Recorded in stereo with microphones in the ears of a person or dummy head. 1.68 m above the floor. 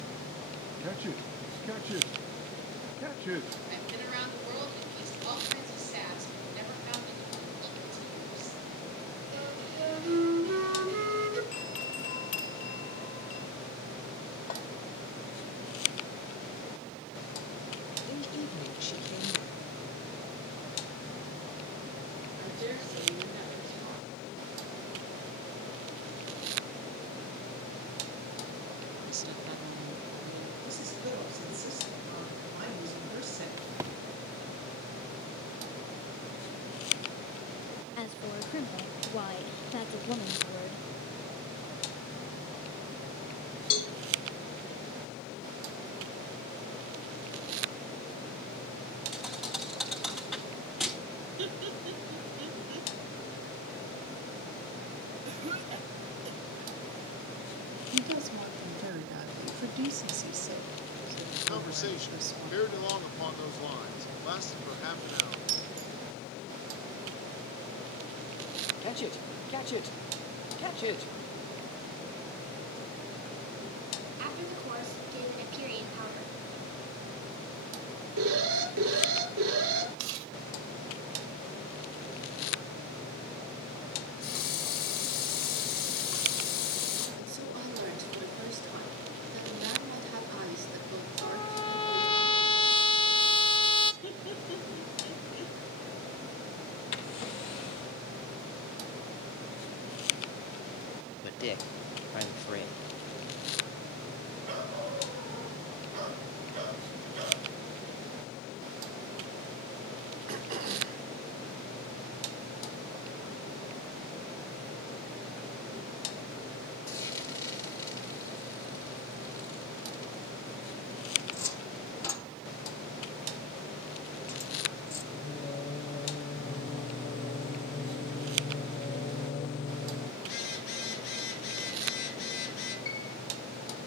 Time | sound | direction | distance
0.8 | a man speaking | 10° right (ahead or behind) | 0.7 m
3.7 | a woman speaking | 50° right (ahead or behind) | 9 m
9.3 | a flute | 55° right (ahead or behind) | 3.5 m
11.5 | a doorbell | 40° left (ahead or behind) | 9.5 m
14.5 | a clink | 45° left (ahead or behind) | 3 m
18.1 | a woman speaking | 65° left (ahead or behind) | 1.3 m
22.4 | a woman speaking | 45° right (ahead or behind) | 5.5 m
29.1 | a woman speaking | 55° right (ahead or behind) | 0.8 m
30.7 | a woman speaking | 55° right (ahead or behind) | 6.5 m
33.6 | a crack | 15° right (ahead or behind) | 3.5 m
38.0 | a woman speaking | 30° left (ahead or behind) | 0.6 m
43.7 | a cowbell | 40° left (ahead or behind) | 3 m
49.1 | a thud | centre (ahead or behind) | 1.5 m
51.4 | laughter | 70° right (ahead or behind) | 0.9 m
55.2 | a cough | 35° right (ahead or behind) | 0.9 m
57.9 | a woman speaking | 75° right (ahead or behind) | 3 m
61.5 | a man speaking | 80° left | 1.0 m
65.5 | breaking glass | 70° right (ahead or behind) | 4.5 m
68.8 | a man speaking | 30° left (ahead or behind) | 0.9 m
74.2 | a woman speaking | 50° right (ahead or behind) | 7.5 m
78.2 | an alarm | 80° right | 5.5 m
80.0 | chewing | 70° right (ahead or behind) | 2.5 m
84.0 | a running tap | 55° left (ahead or behind) | 6 m
87.2 | a woman speaking | 75° right (ahead or behind) | 8 m
91.2 | a trumpet | 25° left (ahead or behind) | 0.8 m
94.0 | laughter | 45° left (ahead or behind) | 1.5 m
96.9 | a drawer | 25° left (ahead or behind) | 0.8 m
101.2 | a man speaking | 55° left (ahead or behind) | 0.6 m
104.5 | a dog barking | 40° right (ahead or behind) | 9 m
110.3 | throat clearing | 45° right (ahead or behind) | 1.6 m
116.9 | frying | 15° left (ahead or behind) | 2 m
121.2 | a cupboard door | 15° left (ahead or behind) | 1.1 m
125.1 | singing | 20° left (ahead or behind) | 0.7 m
130.2 | a phone buzzing | 75° left (ahead or behind) | 9.5 m
132.8 | a piano | 25° left (ahead or behind) | 4.5 m